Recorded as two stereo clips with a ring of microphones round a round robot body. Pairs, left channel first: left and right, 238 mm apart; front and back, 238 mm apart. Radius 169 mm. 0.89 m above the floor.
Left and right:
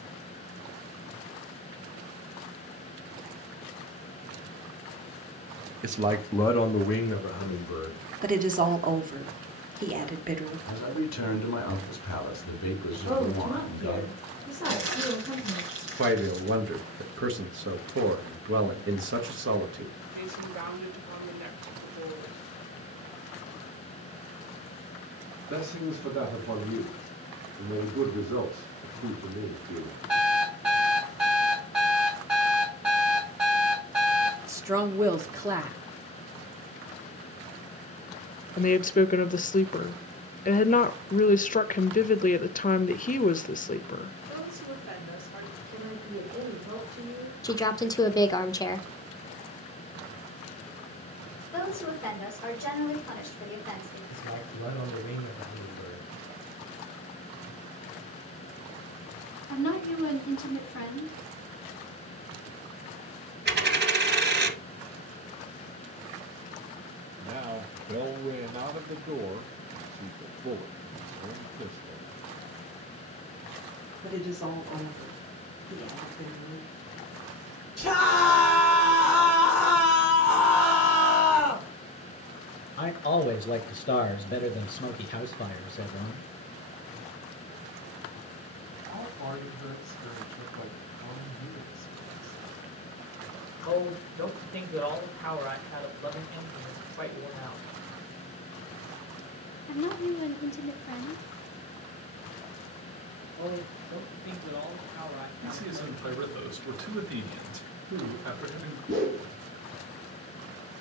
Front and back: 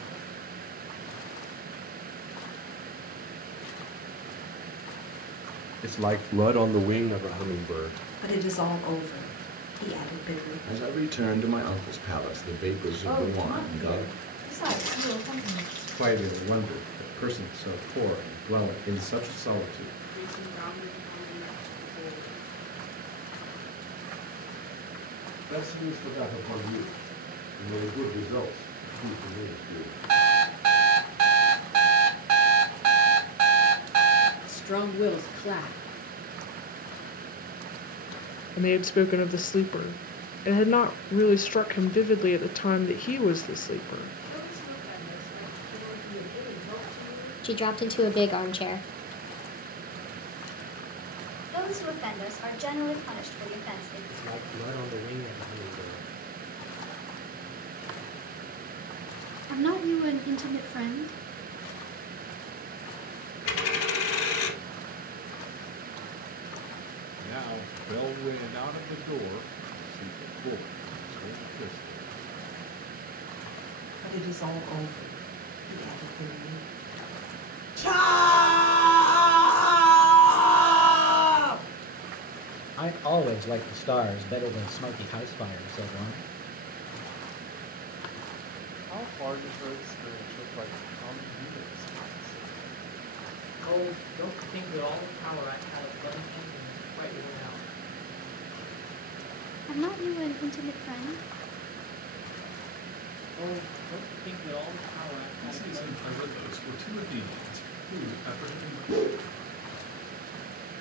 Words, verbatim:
It's like blood on the wing of a hummingbird. But it is all over, he added bitterly. As I returned to my uncle's palace, the vapors of oh, the wine got... Besides, you accompanied. Quieter wondered that persons so poor and dwelling in such a solitude. Mason rounded upon the next board. Blessings for that upon you. May good results accrue to me, you. Strong wills clacked. And they had spoken of the sleeper. It had not really struck him vividly at the time that he was the sleeper. She dropped into a big armchair. Those who offend us are generally punished for the offense they commit. It's like blood on the wing of a hummingbird. Are not you an intimate friend? Now, Belle ran out of the door. She put forward his own pistol. But it is all over, he added bitterly. I always like the stars better than smoky house fires, said one. How far did her experience with like common humans? Oh, don't you think that all the power I've had of loving anything is quite worn out? Are not you an intimate friend? Oh, don't you think that all the power I've had of loving... Theseus and Pirithous were two Athenians who, after having...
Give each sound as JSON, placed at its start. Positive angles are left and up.
{"t": 5.8, "sound": "a man speaking", "azimuth_deg": -95, "distance_m": 0.6}
{"t": 8.2, "sound": "a woman speaking", "azimuth_deg": -40, "distance_m": 1.4}
{"t": 10.7, "sound": "a man speaking", "azimuth_deg": 135, "distance_m": 1.6}
{"t": 13.0, "sound": "a woman speaking", "azimuth_deg": -170, "distance_m": 3.0}
{"t": 14.6, "sound": "crumpling", "azimuth_deg": -140, "distance_m": 2.5}
{"t": 16.0, "sound": "a man speaking", "azimuth_deg": -130, "distance_m": 0.9}
{"t": 20.1, "sound": "a woman speaking", "azimuth_deg": -105, "distance_m": 2.0}
{"t": 25.5, "sound": "a man speaking", "azimuth_deg": -125, "distance_m": 2.0}
{"t": 30.1, "sound": "an alarm clock", "azimuth_deg": -175, "distance_m": 0.8}
{"t": 34.5, "sound": "a woman speaking", "azimuth_deg": -20, "distance_m": 0.8}
{"t": 38.6, "sound": "a woman speaking", "azimuth_deg": 45, "distance_m": 0.7}
{"t": 44.3, "sound": "a woman speaking", "azimuth_deg": -110, "distance_m": 2.5}
{"t": 45.6, "sound": "a woman speaking", "azimuth_deg": -140, "distance_m": 3.0}
{"t": 47.4, "sound": "a woman speaking", "azimuth_deg": 35, "distance_m": 0.8}
{"t": 51.5, "sound": "a woman speaking", "azimuth_deg": 175, "distance_m": 4.0}
{"t": 54.1, "sound": "a man speaking", "azimuth_deg": 125, "distance_m": 2.5}
{"t": 59.5, "sound": "a woman speaking", "azimuth_deg": 140, "distance_m": 1.6}
{"t": 63.5, "sound": "a dropped coin", "azimuth_deg": -50, "distance_m": 1.7}
{"t": 67.2, "sound": "a man speaking", "azimuth_deg": -150, "distance_m": 0.5}
{"t": 74.0, "sound": "a woman speaking", "azimuth_deg": 180, "distance_m": 1.9}
{"t": 77.8, "sound": "a scream", "azimuth_deg": 180, "distance_m": 3.5}
{"t": 82.8, "sound": "a man speaking", "azimuth_deg": 65, "distance_m": 0.9}
{"t": 88.9, "sound": "a man speaking", "azimuth_deg": 110, "distance_m": 1.2}
{"t": 93.7, "sound": "a man speaking", "azimuth_deg": -135, "distance_m": 2.5}
{"t": 99.7, "sound": "a woman speaking", "azimuth_deg": 85, "distance_m": 0.7}
{"t": 103.4, "sound": "a man speaking", "azimuth_deg": 120, "distance_m": 2.0}
{"t": 105.4, "sound": "a man speaking", "azimuth_deg": -130, "distance_m": 2.0}
{"t": 108.9, "sound": "a whoosh", "azimuth_deg": -145, "distance_m": 0.8}